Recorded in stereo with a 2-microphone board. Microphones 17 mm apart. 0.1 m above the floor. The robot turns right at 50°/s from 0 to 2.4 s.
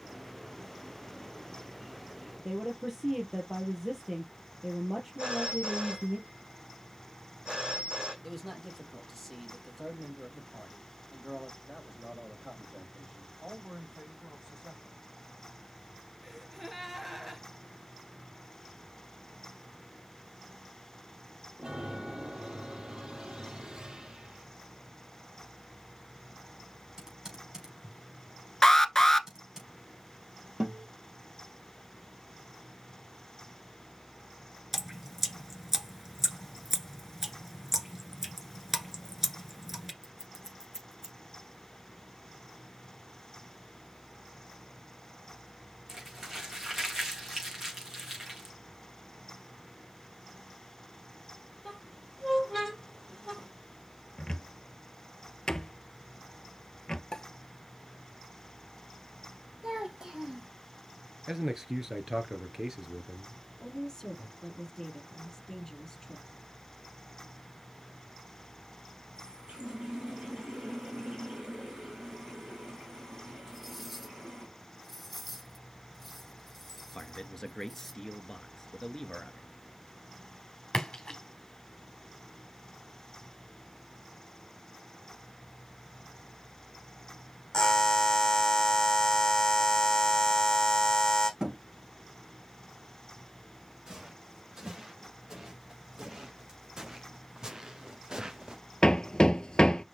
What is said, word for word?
They would have perceived that by resisting, they were much more likely to lose the... It was not difficult to see that the third member of the party, a girl, that was not all a cotton plantation, all were in favor of secession. As an excuse, I talked over cases with him. Only a servant went with David on this dangerous trip. Part of it was a great steel box with a lever on it.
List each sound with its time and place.
2.4 s a woman speaking: 15° right (ahead or behind), 2 m
5.2 s a phone ringing: 70° right (ahead or behind), 4 m
8.2 s a man speaking: centre (ahead or behind), 3 m
11.6 s a man speaking: 40° right (ahead or behind), 5.5 m
13.4 s a man speaking: 45° right (ahead or behind), 6 m
16.2 s a gasp: 15° right (ahead or behind), 1.5 m
21.6 s a chime: 55° right (ahead or behind), 2.5 m
27.0 s typing on a keyboard: 30° right (ahead or behind), 5.5 m
28.6 s an alarm: 25° left (ahead or behind), 0.8 m
30.6 s a guitar: 60° right (ahead or behind), 3 m
34.7 s dripping: 20° right (ahead or behind), 1.2 m
40.0 s scissors: 30° right (ahead or behind), 3 m
45.9 s crumpling: 30° right (ahead or behind), 4.5 m
51.6 s a squeak: centre (ahead or behind), 4 m
54.2 s a cupboard door: 40° left (ahead or behind), 0.8 m
57.1 s a pop: 45° left (ahead or behind), 0.6 m
59.6 s a child speaking: 45° right (ahead or behind), 3 m
61.3 s a man speaking: 30° right (ahead or behind), 1.5 m
63.6 s a woman speaking: 30° left (ahead or behind), 3 m
69.2 s a running tap: 80° right, 4.5 m
73.5 s cutlery clinking: 5° right (ahead or behind), 2.5 m
76.9 s a man speaking: 25° left (ahead or behind), 1.2 m
80.7 s a splash: 50° left (ahead or behind), 1.8 m
87.5 s a buzzer: 40° left (ahead or behind), 1.7 m
91.4 s a thud: 45° right (ahead or behind), 5.5 m
93.9 s footsteps: 35° right (ahead or behind), 5.5 m; by 98.6 s 45° right (ahead or behind), 1.0 m
98.8 s hammering: 55° left (ahead or behind), 0.6 m